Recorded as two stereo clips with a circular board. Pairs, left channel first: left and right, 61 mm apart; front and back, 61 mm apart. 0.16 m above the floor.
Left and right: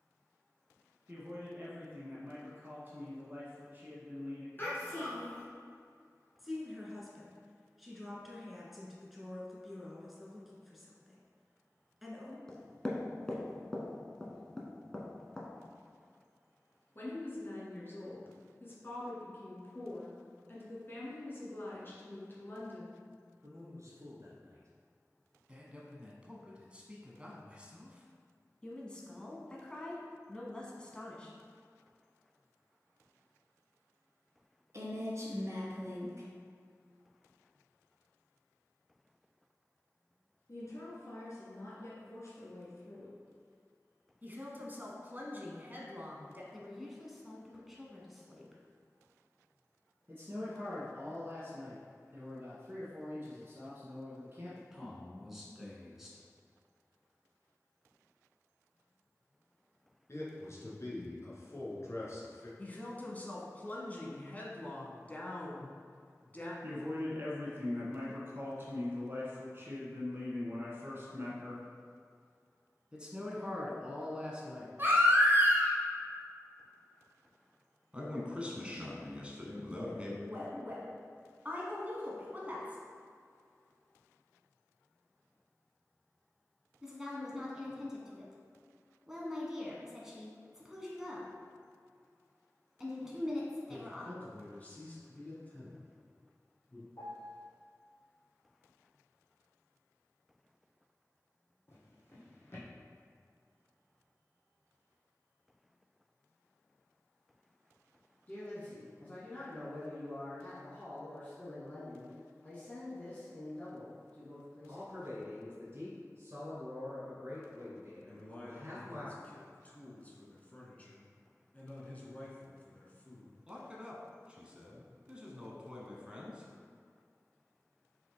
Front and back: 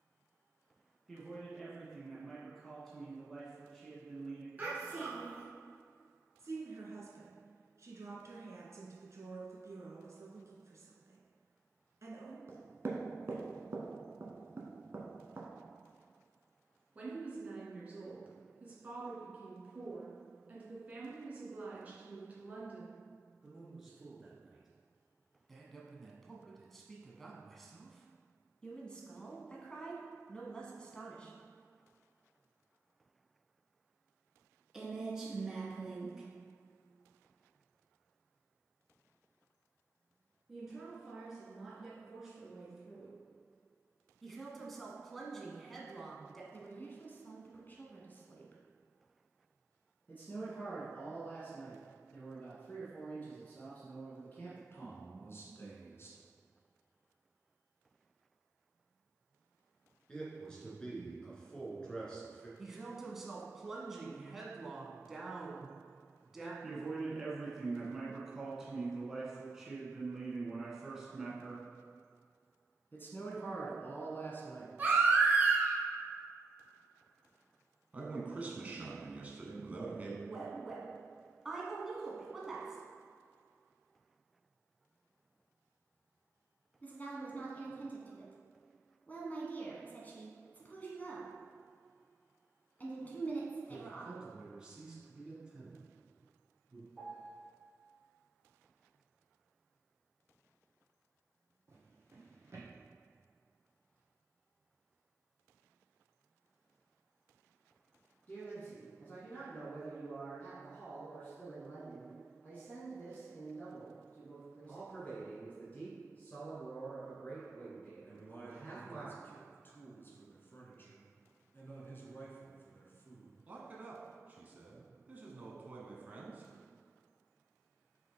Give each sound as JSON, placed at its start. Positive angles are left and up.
{"t": 1.1, "sound": "a man speaking", "azimuth_deg": -80, "distance_m": 1.6}
{"t": 4.6, "sound": "a child speaking", "azimuth_deg": 130, "distance_m": 1.5}
{"t": 6.4, "sound": "a woman speaking", "azimuth_deg": 180, "distance_m": 1.6}
{"t": 12.5, "sound": "knocking", "azimuth_deg": 165, "distance_m": 1.1}
{"t": 16.9, "sound": "a woman speaking", "azimuth_deg": 125, "distance_m": 1.9}
{"t": 23.4, "sound": "a man speaking", "azimuth_deg": -90, "distance_m": 1.9}
{"t": 25.5, "sound": "a man speaking", "azimuth_deg": -75, "distance_m": 1.0}
{"t": 28.6, "sound": "a woman speaking", "azimuth_deg": 45, "distance_m": 1.0}
{"t": 34.7, "sound": "a woman speaking", "azimuth_deg": -100, "distance_m": 2.0}
{"t": 40.5, "sound": "a woman speaking", "azimuth_deg": 100, "distance_m": 1.8}
{"t": 44.2, "sound": "a woman speaking", "azimuth_deg": -80, "distance_m": 1.1}
{"t": 46.5, "sound": "a woman speaking", "azimuth_deg": -5, "distance_m": 1.1}
{"t": 50.1, "sound": "a man speaking", "azimuth_deg": -50, "distance_m": 1.4}
{"t": 54.7, "sound": "a man speaking", "azimuth_deg": -5, "distance_m": 1.6}
{"t": 60.1, "sound": "a man speaking", "azimuth_deg": 75, "distance_m": 1.9}
{"t": 62.6, "sound": "a woman speaking", "azimuth_deg": 100, "distance_m": 1.2}
{"t": 66.6, "sound": "a man speaking", "azimuth_deg": -100, "distance_m": 1.7}
{"t": 72.9, "sound": "a man speaking", "azimuth_deg": -25, "distance_m": 1.2}
{"t": 74.8, "sound": "a baby crying", "azimuth_deg": -125, "distance_m": 1.4}
{"t": 77.9, "sound": "a man speaking", "azimuth_deg": -140, "distance_m": 1.1}
{"t": 80.2, "sound": "a woman speaking", "azimuth_deg": -105, "distance_m": 1.4}
{"t": 86.8, "sound": "a woman speaking", "azimuth_deg": -15, "distance_m": 1.3}
{"t": 93.7, "sound": "a man speaking", "azimuth_deg": 120, "distance_m": 1.8}
{"t": 97.0, "sound": "a piano", "azimuth_deg": 105, "distance_m": 1.7}
{"t": 101.7, "sound": "a drawer", "azimuth_deg": 140, "distance_m": 1.9}
{"t": 108.3, "sound": "a man speaking", "azimuth_deg": 45, "distance_m": 1.6}
{"t": 114.7, "sound": "a man speaking", "azimuth_deg": -55, "distance_m": 2.0}
{"t": 118.1, "sound": "a man speaking", "azimuth_deg": 35, "distance_m": 1.4}
{"t": 123.5, "sound": "a man speaking", "azimuth_deg": -145, "distance_m": 1.1}